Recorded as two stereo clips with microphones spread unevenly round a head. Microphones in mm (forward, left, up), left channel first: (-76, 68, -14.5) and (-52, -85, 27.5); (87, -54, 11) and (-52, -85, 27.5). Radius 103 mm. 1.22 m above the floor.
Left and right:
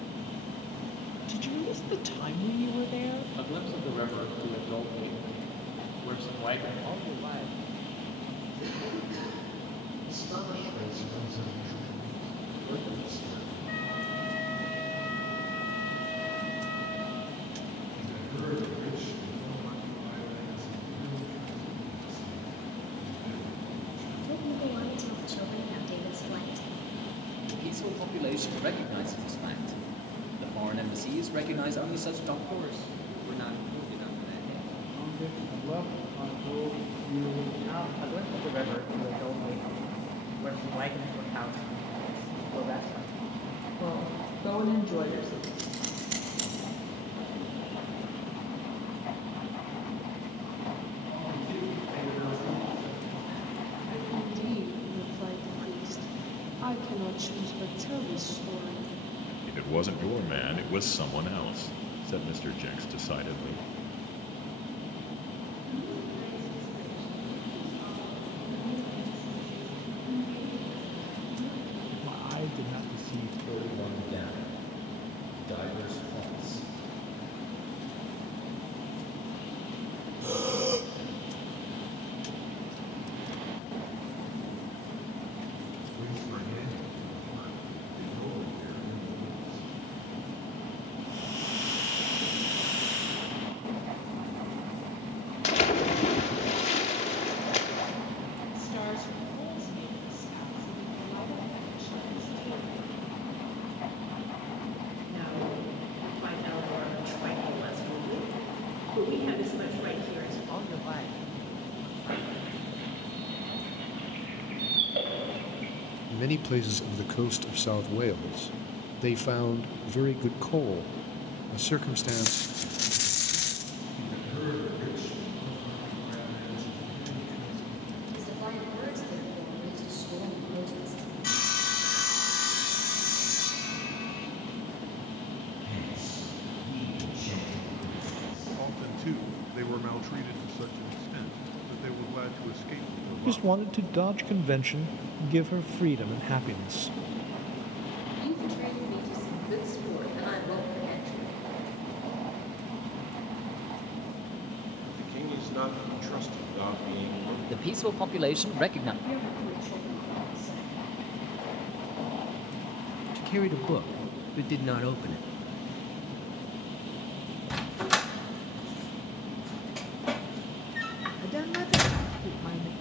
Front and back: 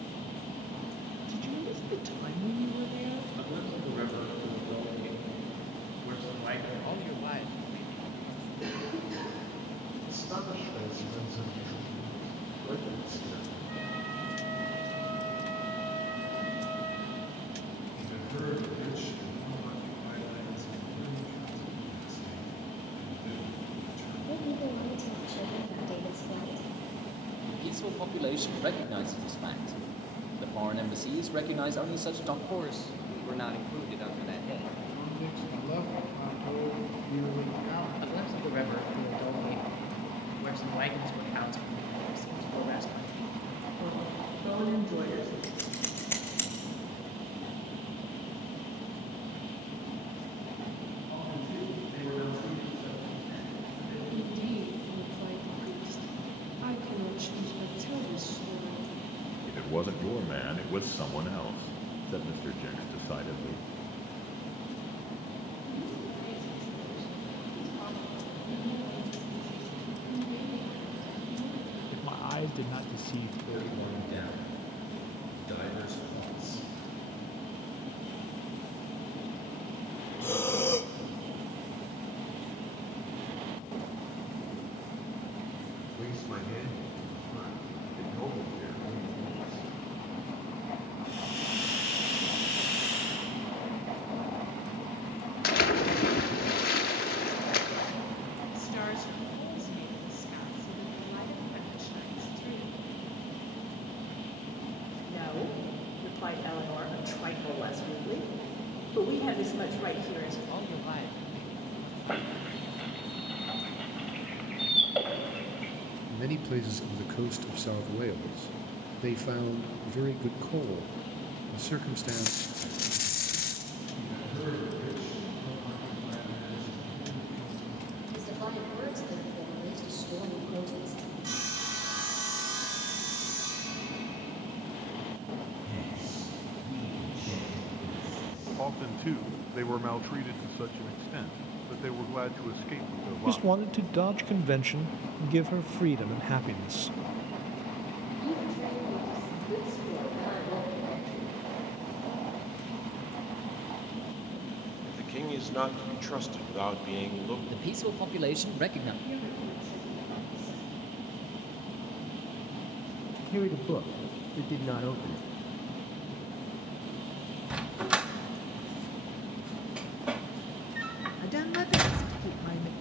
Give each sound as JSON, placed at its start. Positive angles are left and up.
{"t": 1.3, "sound": "a woman speaking", "azimuth_deg": 140, "distance_m": 1.0}
{"t": 3.4, "sound": "a man speaking", "azimuth_deg": 155, "distance_m": 3.0}
{"t": 6.8, "sound": "a man speaking", "azimuth_deg": -15, "distance_m": 1.1}
{"t": 8.6, "sound": "a cough", "azimuth_deg": -80, "distance_m": 4.0}
{"t": 10.1, "sound": "a man speaking", "azimuth_deg": -95, "distance_m": 5.0}
{"t": 13.7, "sound": "a flute", "azimuth_deg": 120, "distance_m": 4.5}
{"t": 17.9, "sound": "a man speaking", "azimuth_deg": -25, "distance_m": 8.0}
{"t": 24.3, "sound": "a woman speaking", "azimuth_deg": 70, "distance_m": 2.0}
{"t": 27.5, "sound": "a man speaking", "azimuth_deg": -110, "distance_m": 1.9}
{"t": 32.5, "sound": "a man speaking", "azimuth_deg": -75, "distance_m": 1.5}
{"t": 35.0, "sound": "a man speaking", "azimuth_deg": 5, "distance_m": 2.0}
{"t": 38.0, "sound": "a man speaking", "azimuth_deg": 0, "distance_m": 1.5}
{"t": 43.8, "sound": "a woman speaking", "azimuth_deg": 155, "distance_m": 2.0}
{"t": 45.4, "sound": "scissors", "azimuth_deg": -60, "distance_m": 3.0}
{"t": 51.1, "sound": "a man speaking", "azimuth_deg": 50, "distance_m": 7.5}
{"t": 54.1, "sound": "a woman speaking", "azimuth_deg": -150, "distance_m": 2.5}
{"t": 59.5, "sound": "a man speaking", "azimuth_deg": 90, "distance_m": 1.0}
{"t": 65.7, "sound": "a woman speaking", "azimuth_deg": -50, "distance_m": 9.0}
{"t": 71.9, "sound": "a man speaking", "azimuth_deg": -15, "distance_m": 0.8}
{"t": 73.5, "sound": "a man speaking", "azimuth_deg": 30, "distance_m": 3.5}
{"t": 80.2, "sound": "breathing", "azimuth_deg": -60, "distance_m": 0.6}
{"t": 85.8, "sound": "a man speaking", "azimuth_deg": -70, "distance_m": 4.0}
{"t": 91.0, "sound": "a hiss", "azimuth_deg": 20, "distance_m": 5.0}
{"t": 95.4, "sound": "a splash", "azimuth_deg": 35, "distance_m": 1.1}
{"t": 98.5, "sound": "a woman speaking", "azimuth_deg": 40, "distance_m": 1.7}
{"t": 105.0, "sound": "a woman speaking", "azimuth_deg": -55, "distance_m": 4.0}
{"t": 110.5, "sound": "a man speaking", "azimuth_deg": 40, "distance_m": 1.0}
{"t": 112.1, "sound": "a squeak", "azimuth_deg": -80, "distance_m": 2.5}
{"t": 116.1, "sound": "a man speaking", "azimuth_deg": 145, "distance_m": 0.7}
{"t": 122.1, "sound": "tape being pulled", "azimuth_deg": 55, "distance_m": 0.5}
{"t": 124.0, "sound": "a man speaking", "azimuth_deg": 95, "distance_m": 7.5}
{"t": 128.1, "sound": "a woman speaking", "azimuth_deg": -105, "distance_m": 6.5}
{"t": 131.2, "sound": "sawing", "azimuth_deg": 120, "distance_m": 3.0}
{"t": 135.6, "sound": "a woman speaking", "azimuth_deg": 100, "distance_m": 9.0}
{"t": 138.6, "sound": "a man speaking", "azimuth_deg": -85, "distance_m": 0.8}
{"t": 143.3, "sound": "a man speaking", "azimuth_deg": -130, "distance_m": 0.5}
{"t": 148.2, "sound": "a woman speaking", "azimuth_deg": 85, "distance_m": 3.5}
{"t": 154.9, "sound": "a man speaking", "azimuth_deg": -75, "distance_m": 2.0}
{"t": 157.5, "sound": "a man speaking", "azimuth_deg": -175, "distance_m": 0.6}
{"t": 159.0, "sound": "a woman speaking", "azimuth_deg": 140, "distance_m": 2.0}
{"t": 163.2, "sound": "a man speaking", "azimuth_deg": 85, "distance_m": 0.6}
{"t": 167.5, "sound": "a dog barking", "azimuth_deg": -120, "distance_m": 0.7}
{"t": 171.2, "sound": "a woman speaking", "azimuth_deg": 10, "distance_m": 0.7}